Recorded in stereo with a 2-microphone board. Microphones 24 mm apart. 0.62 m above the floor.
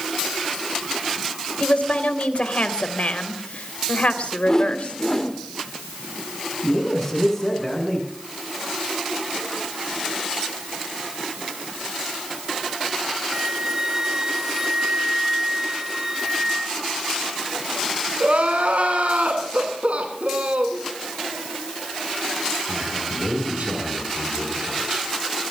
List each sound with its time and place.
1.6 s a woman speaking: 65° left (ahead or behind), 3 m
4.5 s a whoosh: 30° left (ahead or behind), 1.6 m
6.6 s a man speaking: 15° left (ahead or behind), 8.5 m
13.3 s a flute: 20° right (ahead or behind), 1.2 m
18.2 s crying: 65° right (ahead or behind), 6 m
22.7 s a man speaking: 80° right, 9 m